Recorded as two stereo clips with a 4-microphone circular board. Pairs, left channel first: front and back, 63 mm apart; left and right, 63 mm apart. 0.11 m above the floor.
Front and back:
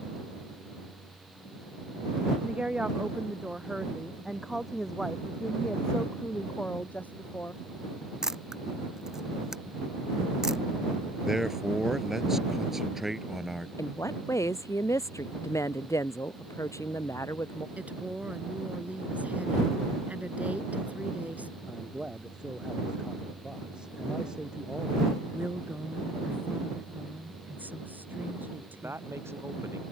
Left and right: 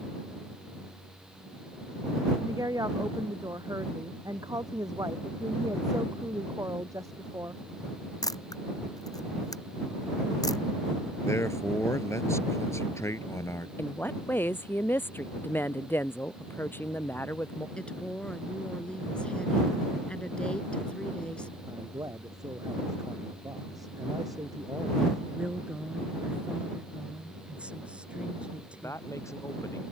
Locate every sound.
2.4 s a woman speaking: 110° right; by 7.6 s 55° right
8.2 s a camera shutter: 100° left
11.2 s a man speaking: 95° left
13.8 s a woman speaking: 35° left
17.8 s a woman speaking: 145° left
21.7 s a man speaking: 105° right
25.3 s a woman speaking: 145° right
28.7 s a man speaking: 130° left